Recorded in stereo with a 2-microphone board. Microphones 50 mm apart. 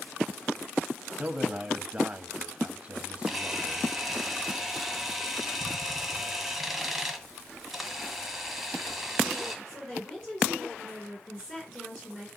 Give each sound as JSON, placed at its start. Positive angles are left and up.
{"t": 1.2, "sound": "a man speaking", "side_deg": -25, "distance_m": 1.0}
{"t": 3.3, "sound": "a camera shutter", "side_deg": -5, "distance_m": 1.2}
{"t": 9.7, "sound": "a woman speaking", "side_deg": 25, "distance_m": 3.0}